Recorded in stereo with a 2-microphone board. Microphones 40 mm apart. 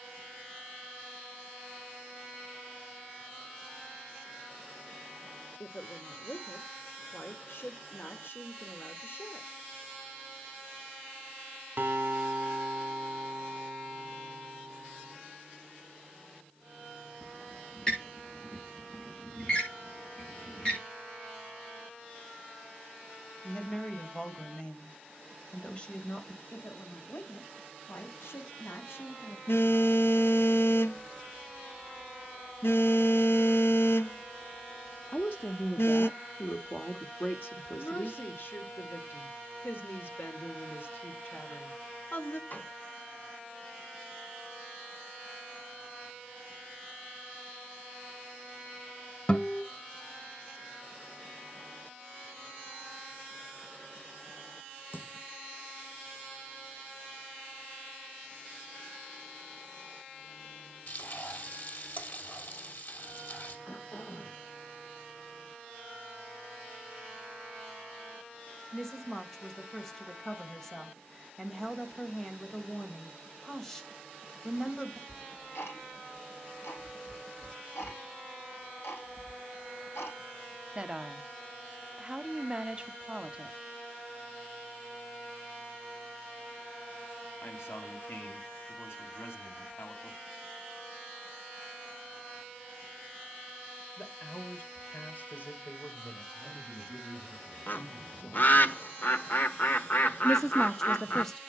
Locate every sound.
5.6 s a woman speaking: 65° left (ahead or behind), 1.8 m
11.8 s a guitar: 55° right (ahead or behind), 1.7 m
17.2 s a squeak: 20° left (ahead or behind), 7 m
23.4 s a woman speaking: 25° left (ahead or behind), 3 m
26.5 s a woman speaking: 75° left (ahead or behind), 3.5 m
29.5 s a phone buzzing: 75° left (ahead or behind), 0.6 m
35.1 s a woman speaking: 55° left (ahead or behind), 1.4 m
37.8 s a woman speaking: 60° left (ahead or behind), 2 m
42.5 s a gunshot: 40° left (ahead or behind), 2.0 m
49.3 s a guitar: 30° left (ahead or behind), 1.1 m
54.9 s a dropped coin: 55° left (ahead or behind), 2.5 m
60.9 s frying: 55° left (ahead or behind), 3 m
63.7 s throat clearing: 60° left (ahead or behind), 3.5 m
68.7 s a woman speaking: 5° left (ahead or behind), 2.5 m
75.1 s ticking: 85° left, 4 m
80.8 s a woman speaking: 20° right (ahead or behind), 0.9 m
87.4 s a man speaking: 75° left (ahead or behind), 3.5 m
94.0 s a man speaking: 45° left (ahead or behind), 3 m
96.3 s a man speaking: 10° right (ahead or behind), 4.5 m
97.7 s a bird: 50° left (ahead or behind), 1.4 m
100.2 s a woman speaking: 10° left (ahead or behind), 0.6 m